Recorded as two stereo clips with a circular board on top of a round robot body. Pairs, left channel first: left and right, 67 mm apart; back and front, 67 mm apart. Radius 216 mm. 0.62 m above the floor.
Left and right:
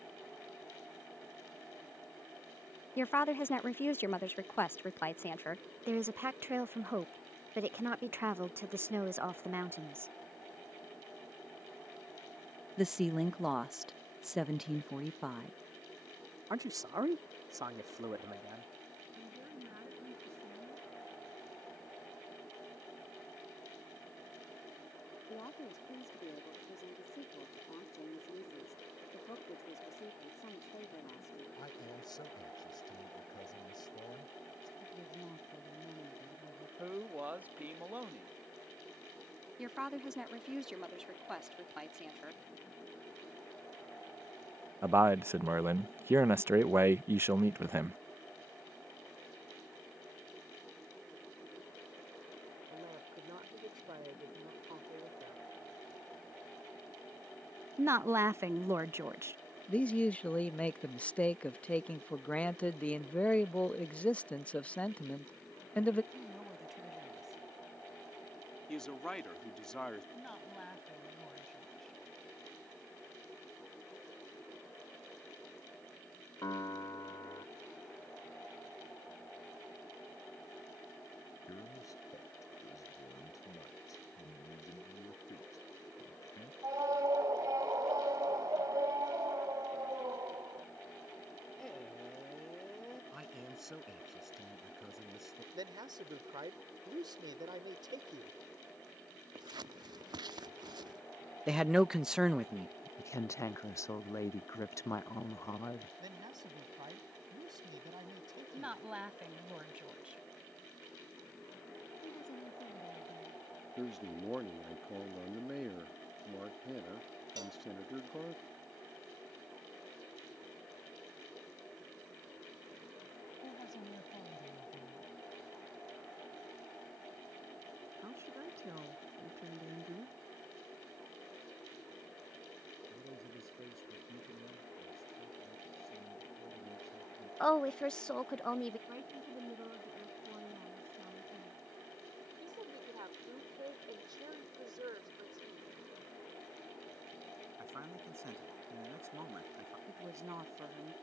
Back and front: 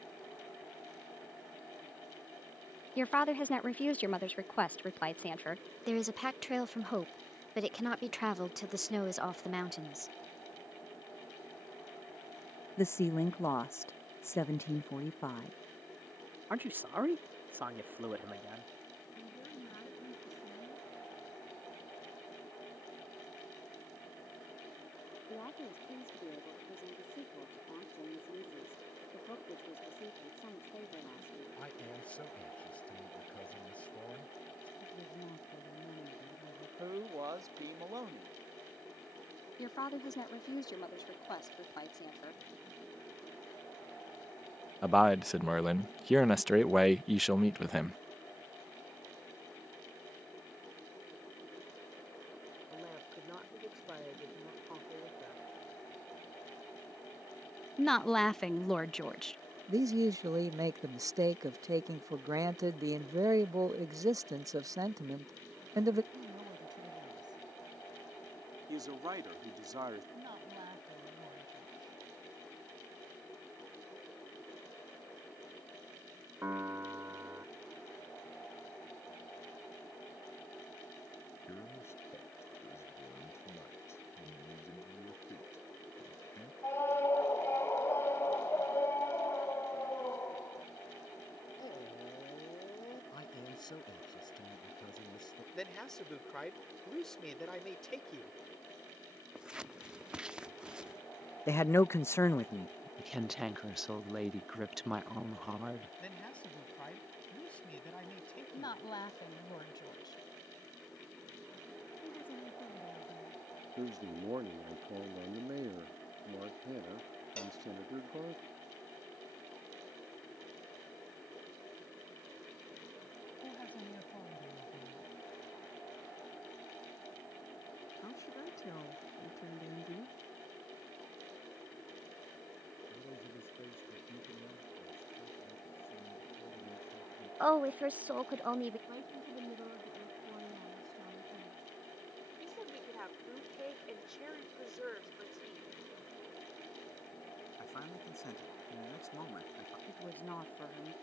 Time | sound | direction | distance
3.0 | a woman speaking | 125° left | ?
5.9 | a woman speaking | 85° right | ?
12.8 | a woman speaking | 170° right | ?
16.5 | a man speaking | 60° right | ?
19.1 | a woman speaking | 140° right | ?
25.3 | a woman speaking | 125° left | ?
31.6 | a man speaking | 110° left | ?
34.8 | a woman speaking | 175° right | ?
36.8 | a man speaking | 25° right | ?
39.6 | a woman speaking | 170° right | ?
44.8 | a man speaking | 90° right | ?
52.7 | a woman speaking | 85° right | ?
57.8 | a woman speaking | 100° right | ?
59.7 | a man speaking | 20° left | ?
66.1 | a woman speaking | 5° right | ?
68.7 | a man speaking | 10° left | ?
70.1 | a woman speaking | 5° left | ?
76.4 | a piano | 55° left | ?
81.5 | a man speaking | 130° left | ?
86.6 | a scream | 125° right | ?
91.6 | a man speaking | 170° left | ?
93.1 | a man speaking | 175° right | ?
95.5 | a man speaking | 100° right | ?
99.3 | scissors | 80° right | ?
101.5 | a man speaking | 165° right | ?
103.0 | a woman speaking | 80° left | ?
106.0 | a man speaking | 110° right | ?
108.5 | a woman speaking | 165° right | ?
112.0 | a woman speaking | 115° left | ?
113.8 | a man speaking | 5° right | ?
117.4 | a cowbell | 105° right | ?
123.4 | a woman speaking | 115° left | ?
128.0 | a woman speaking | 140° right | ?
132.9 | a man speaking | 125° right | ?
137.4 | a woman speaking | 30° left | ?
138.9 | a woman speaking | 35° right | ?
142.4 | a woman speaking | 85° right | ?
147.6 | a man speaking | 140° right | ?
149.9 | a woman speaking | 120° right | ?